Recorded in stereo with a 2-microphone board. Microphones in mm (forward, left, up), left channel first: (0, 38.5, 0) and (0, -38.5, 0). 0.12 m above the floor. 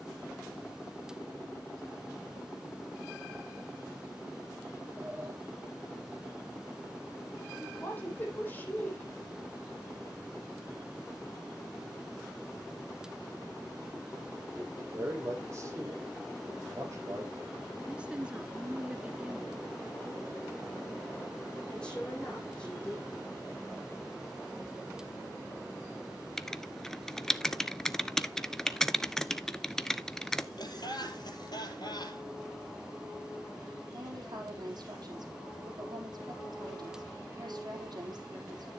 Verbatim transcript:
Very like the skiing. Much like. These things are only the beginning. And sure enough, Judy. Henry followed my instructions with a woman's quick intelligence. Her stratagems were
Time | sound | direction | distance
5.0 | a sliding door | 30° right (ahead or behind) | 1.0 m
7.6 | a woman speaking | 20° left (ahead or behind) | 5 m
14.5 | a man speaking | 40° right (ahead or behind) | 5 m
17.9 | a woman speaking | 15° right (ahead or behind) | 1.3 m
21.7 | a woman speaking | 10° left (ahead or behind) | 5.5 m
26.4 | writing | 5° left (ahead or behind) | 0.5 m
30.6 | laughter | 65° left (ahead or behind) | 3.5 m
33.9 | a woman speaking | 60° right (ahead or behind) | 4.5 m